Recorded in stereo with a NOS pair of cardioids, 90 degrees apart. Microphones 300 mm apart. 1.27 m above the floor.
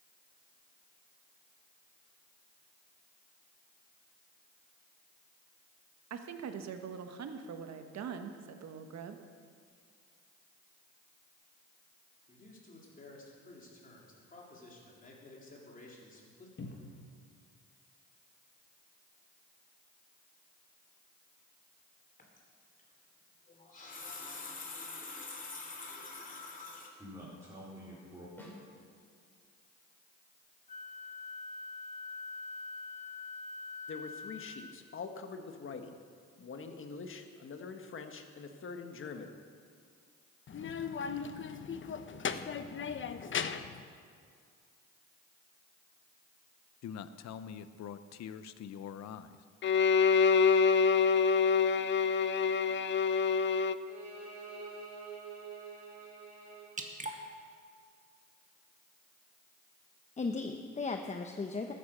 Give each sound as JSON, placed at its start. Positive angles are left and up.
{"t": 6.1, "sound": "a woman speaking", "azimuth_deg": -65, "distance_m": 1.4}
{"t": 12.3, "sound": "a man speaking", "azimuth_deg": 30, "distance_m": 4.0}
{"t": 16.6, "sound": "a cupboard door", "azimuth_deg": 40, "distance_m": 1.8}
{"t": 22.2, "sound": "a running tap", "azimuth_deg": 30, "distance_m": 3.0}
{"t": 27.0, "sound": "a man speaking", "azimuth_deg": -10, "distance_m": 4.5}
{"t": 28.4, "sound": "a snare drum", "azimuth_deg": 5, "distance_m": 5.0}
{"t": 30.7, "sound": "a flute", "azimuth_deg": 25, "distance_m": 0.9}
{"t": 33.9, "sound": "a man speaking", "azimuth_deg": 45, "distance_m": 1.6}
{"t": 40.5, "sound": "a child speaking", "azimuth_deg": 40, "distance_m": 1.0}
{"t": 46.8, "sound": "a man speaking", "azimuth_deg": 65, "distance_m": 0.7}
{"t": 49.6, "sound": "a violin", "azimuth_deg": 40, "distance_m": 0.6}
{"t": 53.9, "sound": "a violin", "azimuth_deg": -60, "distance_m": 4.5}
{"t": 56.8, "sound": "dripping", "azimuth_deg": -25, "distance_m": 1.6}
{"t": 60.2, "sound": "a woman speaking", "azimuth_deg": 25, "distance_m": 0.9}